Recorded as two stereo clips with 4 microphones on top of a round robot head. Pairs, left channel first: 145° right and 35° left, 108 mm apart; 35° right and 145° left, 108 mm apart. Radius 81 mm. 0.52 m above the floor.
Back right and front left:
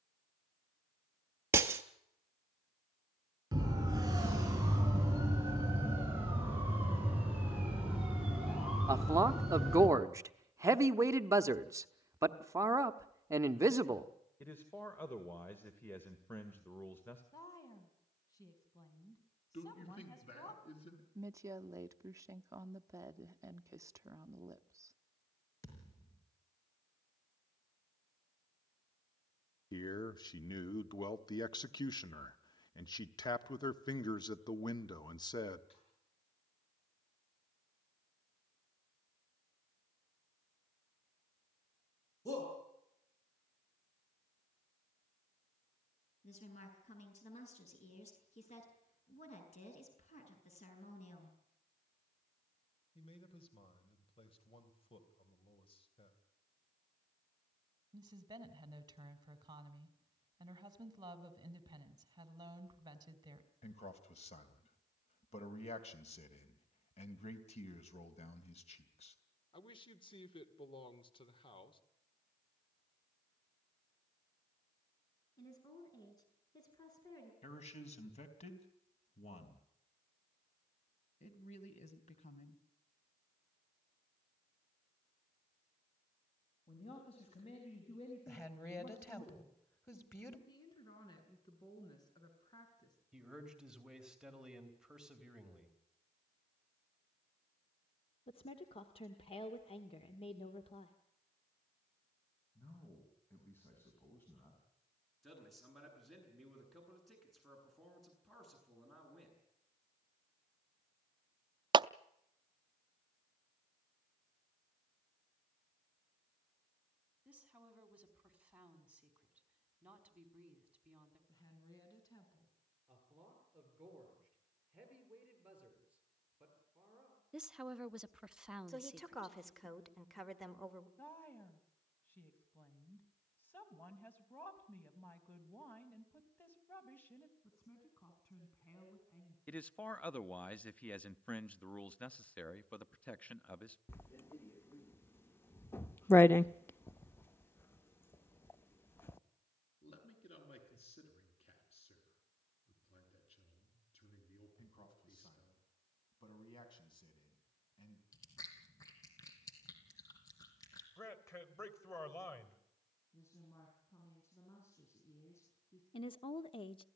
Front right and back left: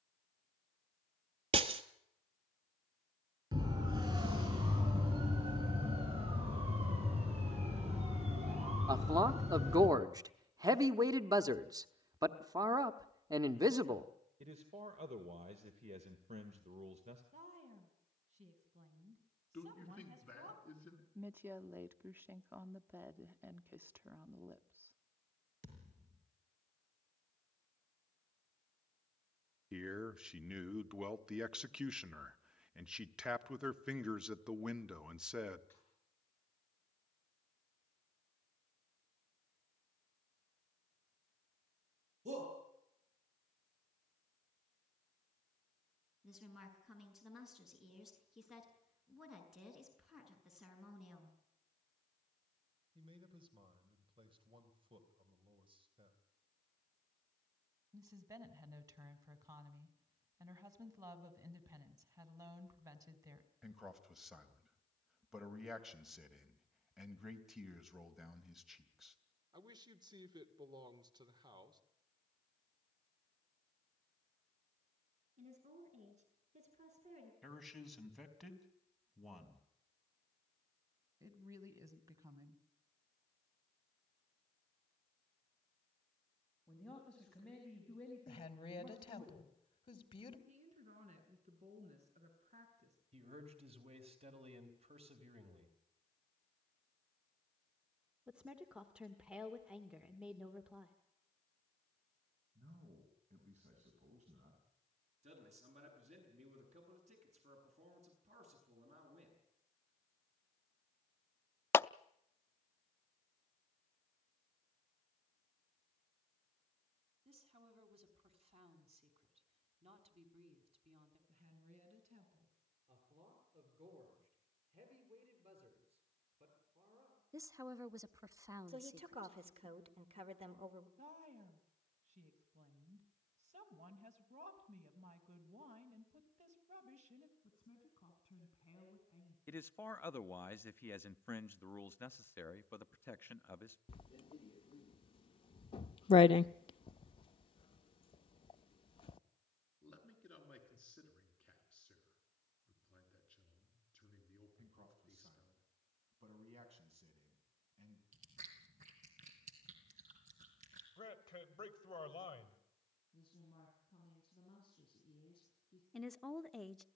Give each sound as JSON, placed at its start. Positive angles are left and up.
{"t": 1.5, "sound": "breaking glass", "azimuth_deg": 105, "distance_m": 1.0}
{"t": 3.5, "sound": "a siren", "azimuth_deg": 95, "distance_m": 9.0}
{"t": 8.9, "sound": "a man speaking", "azimuth_deg": 95, "distance_m": 1.2}
{"t": 14.4, "sound": "a man speaking", "azimuth_deg": 145, "distance_m": 1.9}
{"t": 17.3, "sound": "a woman speaking", "azimuth_deg": 160, "distance_m": 5.0}
{"t": 19.5, "sound": "a man speaking", "azimuth_deg": -115, "distance_m": 5.5}
{"t": 21.1, "sound": "a woman speaking", "azimuth_deg": 80, "distance_m": 1.0}
{"t": 25.6, "sound": "a thud", "azimuth_deg": 155, "distance_m": 6.0}
{"t": 29.7, "sound": "a man speaking", "azimuth_deg": -135, "distance_m": 1.3}
{"t": 35.7, "sound": "a snare drum", "azimuth_deg": -110, "distance_m": 8.5}
{"t": 42.2, "sound": "a shout", "azimuth_deg": 155, "distance_m": 9.5}
{"t": 46.2, "sound": "a woman speaking", "azimuth_deg": -130, "distance_m": 6.5}
{"t": 53.0, "sound": "a man speaking", "azimuth_deg": -175, "distance_m": 3.0}
{"t": 57.9, "sound": "a woman speaking", "azimuth_deg": 90, "distance_m": 3.0}
{"t": 63.6, "sound": "a man speaking", "azimuth_deg": -130, "distance_m": 3.0}
{"t": 69.5, "sound": "a man speaking", "azimuth_deg": -170, "distance_m": 2.5}
{"t": 75.4, "sound": "a woman speaking", "azimuth_deg": 160, "distance_m": 8.0}
{"t": 77.4, "sound": "a man speaking", "azimuth_deg": -125, "distance_m": 4.0}
{"t": 81.2, "sound": "a woman speaking", "azimuth_deg": -155, "distance_m": 3.5}
{"t": 86.7, "sound": "a man speaking", "azimuth_deg": -115, "distance_m": 5.5}
{"t": 88.3, "sound": "a woman speaking", "azimuth_deg": -80, "distance_m": 3.0}
{"t": 90.5, "sound": "a woman speaking", "azimuth_deg": 165, "distance_m": 7.0}
{"t": 93.1, "sound": "a man speaking", "azimuth_deg": 120, "distance_m": 3.5}
{"t": 98.3, "sound": "a woman speaking", "azimuth_deg": -135, "distance_m": 1.9}
{"t": 102.5, "sound": "a man speaking", "azimuth_deg": 145, "distance_m": 5.0}
{"t": 105.2, "sound": "a man speaking", "azimuth_deg": 125, "distance_m": 9.0}
{"t": 111.7, "sound": "a clap", "azimuth_deg": 25, "distance_m": 0.5}
{"t": 117.2, "sound": "a woman speaking", "azimuth_deg": 115, "distance_m": 4.5}
{"t": 121.3, "sound": "a woman speaking", "azimuth_deg": 160, "distance_m": 6.5}
{"t": 122.9, "sound": "a man speaking", "azimuth_deg": 115, "distance_m": 10.0}
{"t": 127.3, "sound": "a woman speaking", "azimuth_deg": 115, "distance_m": 1.1}
{"t": 128.7, "sound": "a woman speaking", "azimuth_deg": 125, "distance_m": 2.5}
{"t": 131.0, "sound": "a woman speaking", "azimuth_deg": 145, "distance_m": 3.5}
{"t": 137.4, "sound": "a woman speaking", "azimuth_deg": -80, "distance_m": 4.0}
{"t": 139.5, "sound": "a man speaking", "azimuth_deg": -80, "distance_m": 0.7}
{"t": 143.9, "sound": "writing", "azimuth_deg": -75, "distance_m": 0.6}
{"t": 149.8, "sound": "a man speaking", "azimuth_deg": -115, "distance_m": 7.5}
{"t": 154.6, "sound": "a man speaking", "azimuth_deg": 170, "distance_m": 5.0}
{"t": 158.1, "sound": "chewing", "azimuth_deg": 155, "distance_m": 3.0}
{"t": 161.0, "sound": "a man speaking", "azimuth_deg": -80, "distance_m": 3.0}
{"t": 163.1, "sound": "a woman speaking", "azimuth_deg": -80, "distance_m": 8.5}
{"t": 165.9, "sound": "a woman speaking", "azimuth_deg": -120, "distance_m": 1.1}